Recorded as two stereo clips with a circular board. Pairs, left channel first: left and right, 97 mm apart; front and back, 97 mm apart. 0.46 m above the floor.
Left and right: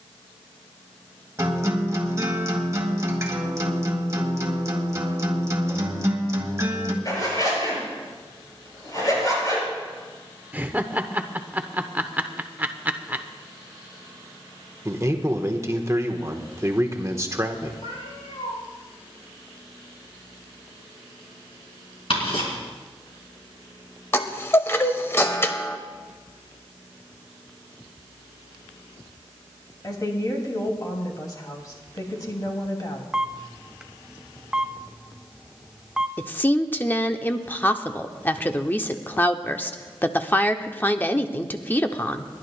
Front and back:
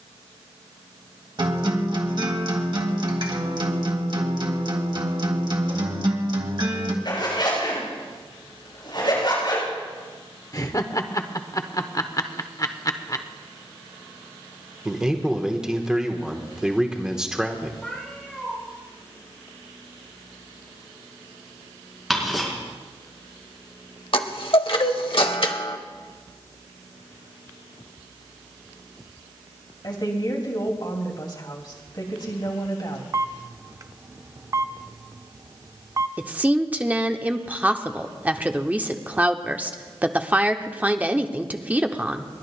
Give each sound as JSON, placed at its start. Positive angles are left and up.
{"t": 1.4, "sound": "a guitar", "azimuth_deg": -145, "distance_m": 1.8}
{"t": 7.0, "sound": "a zipper", "azimuth_deg": 40, "distance_m": 7.0}
{"t": 10.5, "sound": "laughter", "azimuth_deg": -30, "distance_m": 0.9}
{"t": 14.8, "sound": "a man speaking", "azimuth_deg": -105, "distance_m": 1.2}
{"t": 17.8, "sound": "a cat meowing", "azimuth_deg": 85, "distance_m": 4.5}
{"t": 22.1, "sound": "ticking", "azimuth_deg": 90, "distance_m": 4.0}
{"t": 24.1, "sound": "a chime", "azimuth_deg": 25, "distance_m": 0.9}
{"t": 29.8, "sound": "a woman speaking", "azimuth_deg": 40, "distance_m": 2.5}
{"t": 33.1, "sound": "a camera shutter", "azimuth_deg": -165, "distance_m": 0.5}
{"t": 36.2, "sound": "a woman speaking", "azimuth_deg": 130, "distance_m": 0.8}